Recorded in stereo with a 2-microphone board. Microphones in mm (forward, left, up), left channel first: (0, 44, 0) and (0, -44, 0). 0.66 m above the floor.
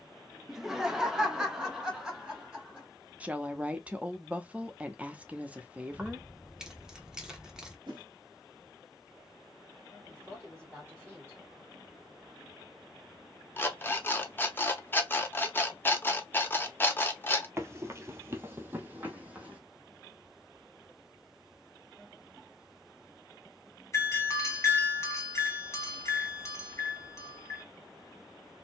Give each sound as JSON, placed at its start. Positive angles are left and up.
{"t": 0.5, "sound": "laughter", "side_deg": -5, "distance_m": 0.8}
{"t": 3.2, "sound": "a woman speaking", "side_deg": -15, "distance_m": 0.6}
{"t": 5.9, "sound": "keys jangling", "side_deg": -5, "distance_m": 1.0}
{"t": 7.8, "sound": "a whoosh", "side_deg": -50, "distance_m": 1.8}
{"t": 10.1, "sound": "a woman speaking", "side_deg": -25, "distance_m": 2.5}
{"t": 13.6, "sound": "an alarm clock", "side_deg": 25, "distance_m": 0.7}
{"t": 17.6, "sound": "running footsteps", "side_deg": -30, "distance_m": 0.7}
{"t": 23.9, "sound": "a doorbell", "side_deg": 35, "distance_m": 1.6}